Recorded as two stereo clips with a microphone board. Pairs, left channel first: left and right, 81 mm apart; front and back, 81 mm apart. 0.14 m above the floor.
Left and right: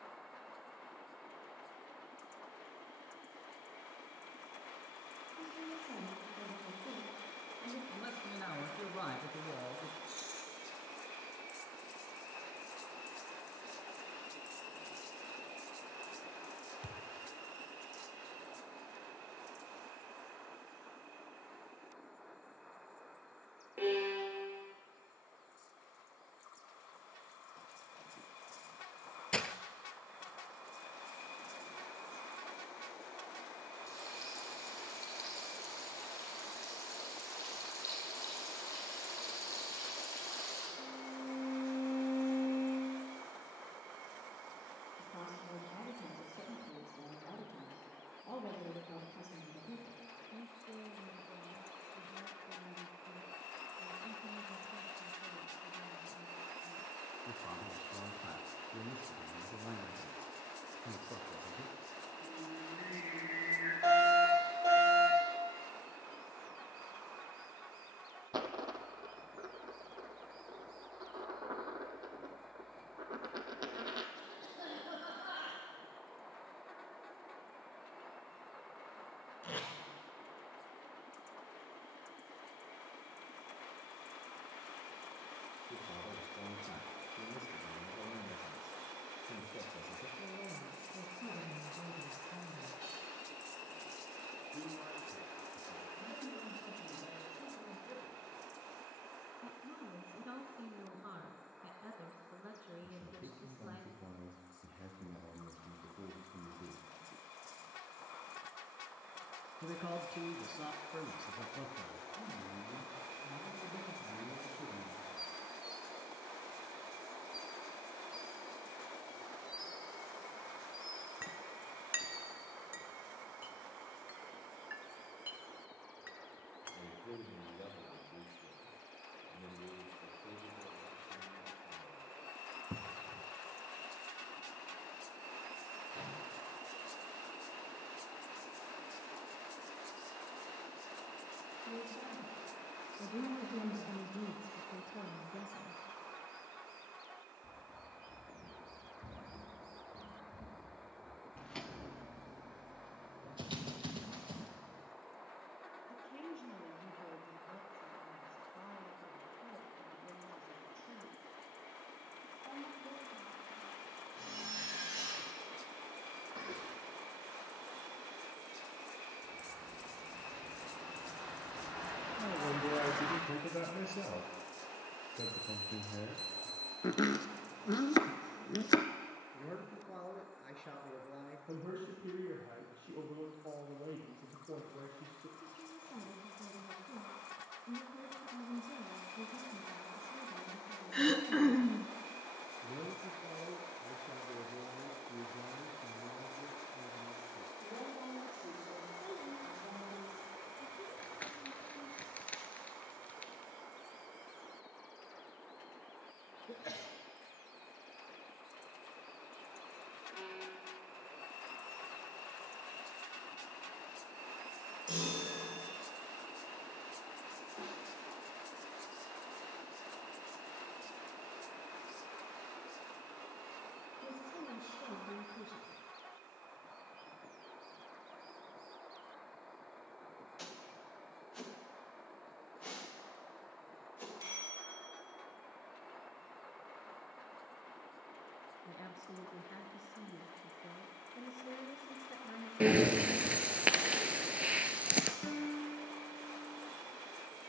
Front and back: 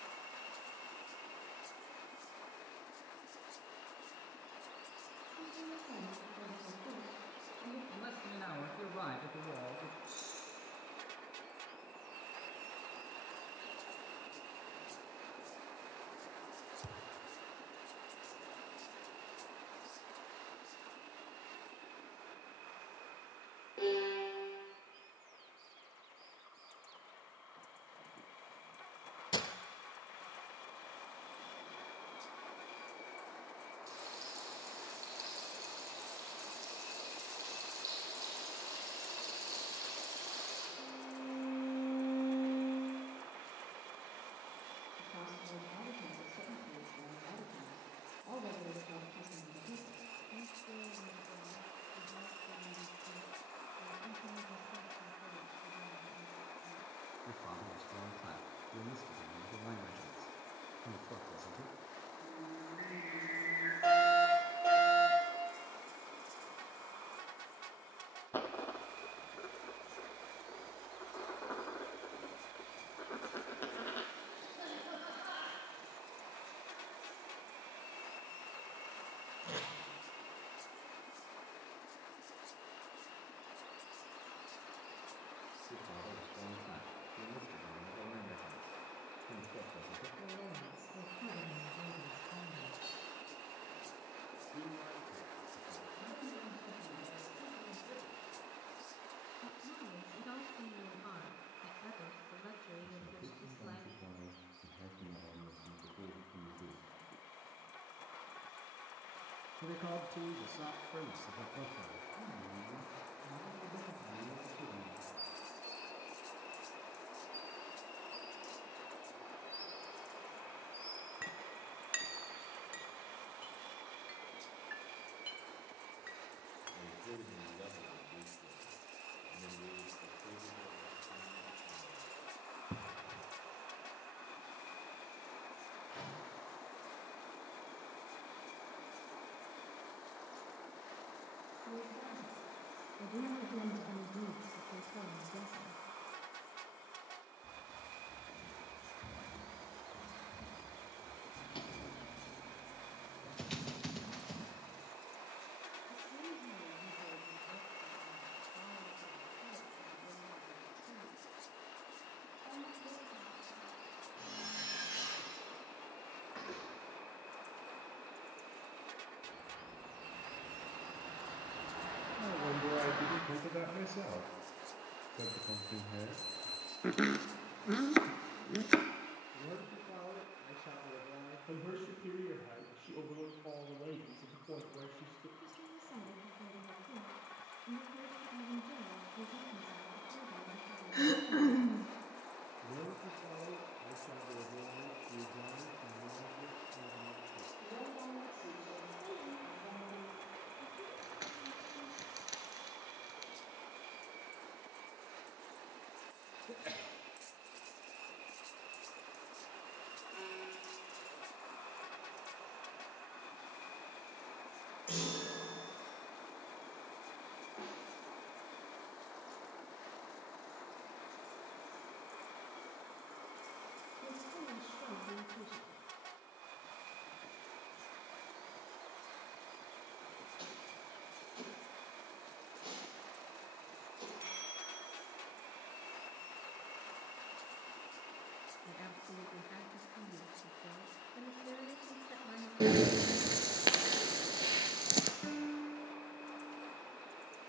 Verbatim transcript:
Unless, you know, if you're right with the wall, it's... Across towards Alderton with certain foods like Aldertons, all regulated by the custom of the people. Next door was uh, the house that needed to uh, implement a pest control again on that street. Your father was Carl Platt, who enlisted in one of the line regiments. Kind of tough, wasn't he? Your father was John Platt, who enlisted in one of the line regiments. Kind of tough, wasn't it? Oh, the fighting was overpowering. Do I care? Maybe learn something that is simply important. At moments, it all seemed no harm. At others, the luxury of this life. And heavy metal movement before he comes in. He recalled, too, the soft furnace of the Brooklyn. Mm-hmm. Now the vampire is sitting there. They put it in the oven on weekdays, and then waited for a favorable opportunity to fire it. Dear son, I do not recommend any deeds that foretell my destiny. Occasionally he holds an outside match far out of sight in the branches of the tree. I'm not working, Papa. I wonder I didn't think of that myself, said the pumpkin head. In order to follow it, I shall be obliged. From her superior height, she overlooked all the ladies to the point where she stood. She turned aside before we had finished, and we approached the carven table to present himself before them after we had finished. In order to follow it, I shall be obliged to resign from magic and... To your final sister, Queen of the Night. His attendants shrugged impatiently. I absolutely had to see you, he said, then as seriously set my mind.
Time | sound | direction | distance
5.3 | a woman speaking | 175° right | 3 m
7.9 | a man speaking | 40° left | 1.3 m
10.0 | keys jangling | 65° right | 3 m
16.8 | a thud | 165° right | 0.8 m
23.8 | a violin | 30° right | 2 m
29.3 | breaking glass | 10° left | 0.6 m
33.9 | frying | 135° left | 4 m
40.8 | a violin | 40° left | 0.8 m
45.0 | a woman speaking | 140° left | 4 m
50.3 | a woman speaking | 95° right | 1.4 m
57.3 | a man speaking | 85° right | 1.3 m
62.2 | singing | 120° right | 6.5 m
63.8 | a fire alarm | 120° right | 6 m
68.3 | a dropped coin | 60° right | 1.0 m
74.2 | a cough | 130° right | 5.5 m
79.4 | tape being pulled | 140° left | 1.9 m
85.7 | a man speaking | 65° left | 1.8 m
90.2 | a woman speaking | 95° left | 1.8 m
92.8 | hammering | 125° right | 9 m
94.5 | a man speaking | 135° right | 1.7 m
96.0 | a man speaking | 175° left | 5 m
99.4 | a woman speaking | 65° right | 1.4 m
102.8 | a man speaking | 155° right | 3 m
109.6 | a man speaking | 155° right | 1.3 m
112.2 | a man speaking | 170° right | 3 m
115.2 | dishes clattering | 125° left | 3.5 m
121.2 | a clink | 130° right | 0.8 m
126.7 | a man speaking | 85° left | 2.5 m
132.7 | an explosion | 125° right | 0.6 m
135.9 | a microwave | 85° right | 8 m
141.7 | a woman speaking | 120° right | 6 m
143.0 | a woman speaking | 55° left | 1.9 m
147.4 | running footsteps | 100° right | 2.5 m
151.4 | footsteps | 20° left | 0.8 m
155.9 | a woman speaking | 15° left | 1.7 m
162.4 | a woman speaking | 170° left | 6.5 m
164.2 | a zipper | 110° right | 9 m
166.3 | a door slam | 95° right | 6 m
169.2 | a bird | 170° right | 3.5 m
172.2 | a man speaking | 130° left | 2.0 m
175.2 | an alarm | 80° right | 6 m
176.8 | chopping | 80° left | 0.7 m
179.3 | a man speaking | 175° left | 2 m
181.5 | a man speaking | 95° right | 3.5 m
185.4 | a woman speaking | 110° left | 1.4 m
190.9 | throat clearing | 10° left | 0.8 m
192.6 | a man speaking | 155° right | 1.6 m
197.6 | a woman speaking | 105° right | 8.5 m
199.0 | a child speaking | 155° left | 3 m
201.0 | crumpling | 155° left | 0.8 m
206.5 | a sneeze | 115° left | 2 m
210.1 | a violin | 145° right | 0.9 m
214.9 | a chime | 70° right | 6.5 m
217.6 | a snare drum | 125° right | 3.5 m
224.0 | a woman speaking | 70° left | 2 m
230.4 | footsteps | straight behind | 3.5 m
234.2 | a bell | 130° right | 4 m
238.7 | a woman speaking | 60° left | 1.7 m
242.6 | breathing | 160° right | 0.6 m
245.2 | a guitar | 40° left | 1.4 m